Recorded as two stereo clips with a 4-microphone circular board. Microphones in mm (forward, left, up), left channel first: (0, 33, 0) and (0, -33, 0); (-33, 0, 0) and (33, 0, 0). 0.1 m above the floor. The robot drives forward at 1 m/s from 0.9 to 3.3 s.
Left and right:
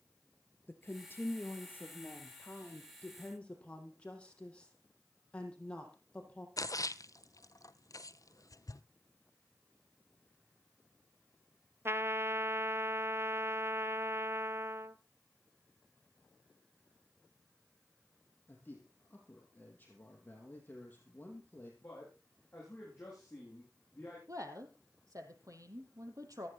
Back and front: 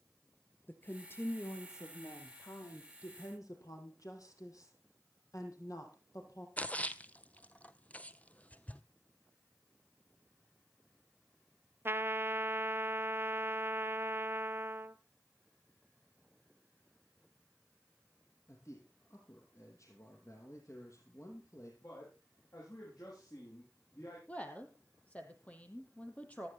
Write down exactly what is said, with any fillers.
The continuance of mankind depends upon justice and not hypocrisy. At the upper edge of our valley, there is one place. But, as we have just seen, the I- Well, said the queen, when the patrol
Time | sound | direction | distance
0.7 | a woman speaking | 135° left | 2 m
6.6 | a splash | 115° left | 0.6 m
11.8 | a trumpet | 45° right | 0.5 m
18.5 | a man speaking | 150° left | 3.5 m
21.8 | a man speaking | 150° left | 10 m
24.3 | a woman speaking | 115° right | 3 m